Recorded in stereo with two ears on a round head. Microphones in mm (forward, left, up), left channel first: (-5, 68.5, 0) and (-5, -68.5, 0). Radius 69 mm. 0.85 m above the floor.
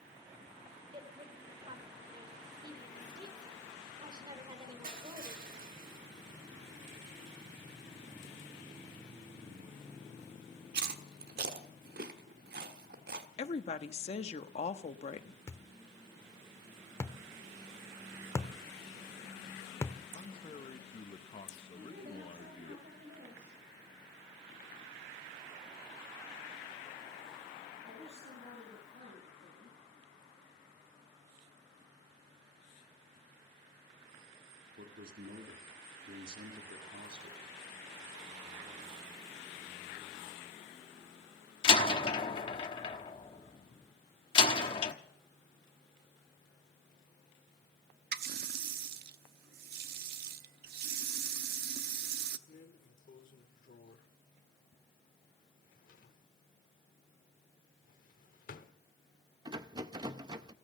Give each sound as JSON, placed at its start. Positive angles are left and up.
{"t": 0.9, "sound": "a woman speaking", "side_deg": -35, "distance_m": 2.5}
{"t": 4.8, "sound": "crushing", "side_deg": -65, "distance_m": 2.0}
{"t": 10.7, "sound": "chewing", "side_deg": -70, "distance_m": 1.1}
{"t": 13.4, "sound": "a woman speaking", "side_deg": 45, "distance_m": 1.0}
{"t": 15.5, "sound": "a thud", "side_deg": 20, "distance_m": 0.6}
{"t": 20.1, "sound": "a man speaking", "side_deg": 40, "distance_m": 1.0}
{"t": 21.8, "sound": "a woman speaking", "side_deg": -55, "distance_m": 4.5}
{"t": 27.8, "sound": "a woman speaking", "side_deg": -45, "distance_m": 10.0}
{"t": 34.8, "sound": "a man speaking", "side_deg": -70, "distance_m": 2.0}
{"t": 41.6, "sound": "a door slam", "side_deg": 35, "distance_m": 1.1}
{"t": 48.1, "sound": "a running tap", "side_deg": -70, "distance_m": 0.6}
{"t": 52.5, "sound": "a drawer", "side_deg": 60, "distance_m": 1.1}
{"t": 59.5, "sound": "a rattle", "side_deg": -30, "distance_m": 0.6}